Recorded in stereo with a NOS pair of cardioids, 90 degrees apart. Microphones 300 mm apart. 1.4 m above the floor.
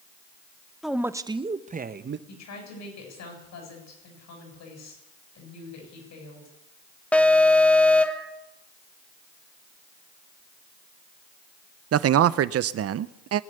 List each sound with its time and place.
0.8 s a man speaking: straight ahead, 1.0 m; by 2.2 s 40° right, 1.2 m
2.3 s a woman speaking: 70° left, 8 m
7.1 s an alarm: 5° left, 1.2 m
11.9 s a man speaking: 60° right, 0.8 m